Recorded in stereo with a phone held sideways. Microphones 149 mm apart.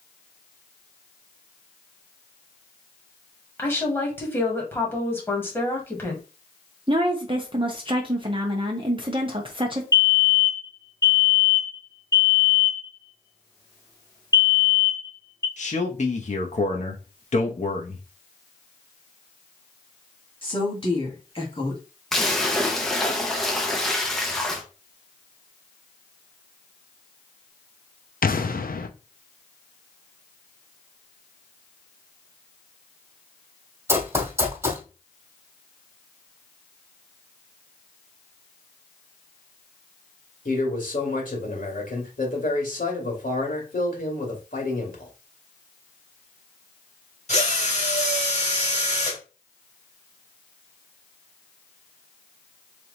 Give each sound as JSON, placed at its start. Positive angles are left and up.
{"t": 3.6, "sound": "a woman speaking", "side_deg": 15, "distance_m": 1.5}
{"t": 6.9, "sound": "a woman speaking", "side_deg": -35, "distance_m": 0.7}
{"t": 9.9, "sound": "a fire alarm", "side_deg": 25, "distance_m": 2.0}
{"t": 15.6, "sound": "a man speaking", "side_deg": 55, "distance_m": 0.8}
{"t": 20.4, "sound": "a woman speaking", "side_deg": 35, "distance_m": 1.9}
{"t": 22.1, "sound": "a splash", "side_deg": 0, "distance_m": 0.9}
{"t": 28.2, "sound": "an explosion", "side_deg": 75, "distance_m": 0.5}
{"t": 33.9, "sound": "running footsteps", "side_deg": -20, "distance_m": 1.6}
{"t": 40.5, "sound": "a man speaking", "side_deg": 65, "distance_m": 1.9}
{"t": 47.3, "sound": "a drill", "side_deg": 50, "distance_m": 2.0}